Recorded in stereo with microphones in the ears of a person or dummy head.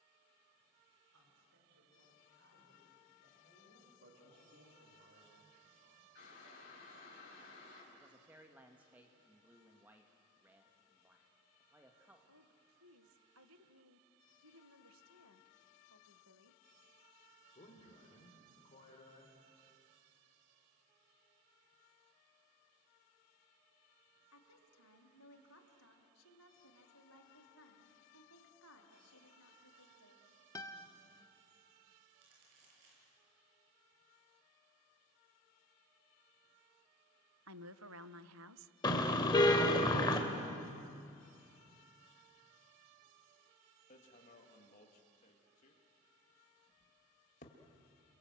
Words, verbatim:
But just for that environmental concept. It was a fairy landscape in blue and white, red and black. A play of color. Oh, please. I didn't mean... You didn't understand, faltered Billy. Sunshine, quiet. At this time, knowing Comstock, she loves him as her likely son, and thanks God she was not predicted. I move around my house. Sledgehammer on mulch, take two.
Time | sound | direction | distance
1.1 | a man speaking | 65° right (ahead or behind) | 5 m
4.0 | a man speaking | 55° right (ahead or behind) | 2.5 m
6.2 | boiling | 70° left (ahead or behind) | 6.5 m
7.9 | a man speaking | 10° right (ahead or behind) | 2 m
12.3 | a woman speaking | 75° right (ahead or behind) | 1.1 m
17.6 | a man speaking | 30° left (ahead or behind) | 3.5 m
24.3 | a woman speaking | 85° left | 3 m
30.6 | a guitar | 20° left (ahead or behind) | 1.4 m
32.1 | crumpling | 75° right (ahead or behind) | 8.5 m
37.5 | a woman speaking | 80° right | 0.7 m
38.8 | a car horn | 20° left (ahead or behind) | 2.5 m
43.9 | hammering | 45° left (ahead or behind) | 1.8 m